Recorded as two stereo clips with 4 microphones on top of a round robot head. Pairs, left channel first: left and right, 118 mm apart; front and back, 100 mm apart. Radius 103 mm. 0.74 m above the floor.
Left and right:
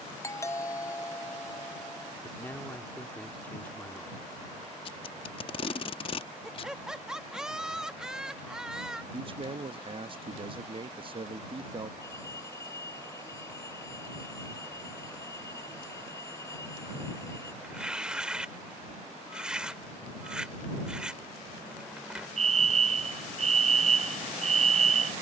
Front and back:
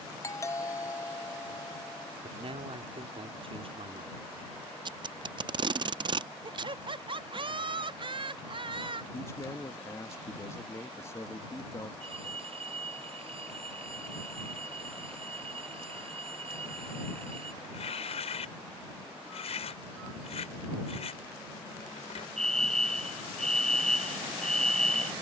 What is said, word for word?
But now I think I want to change my mind. Each man was asked to designate the servant he felt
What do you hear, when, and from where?
0.2 s a doorbell: 40° left
2.2 s a man speaking: 165° left
4.8 s tape being pulled: 140° left
6.4 s laughter: 175° right
9.1 s a man speaking: 55° right
12.0 s a phone ringing: 160° left
17.6 s tearing paper: 5° right
22.4 s a fire alarm: 85° right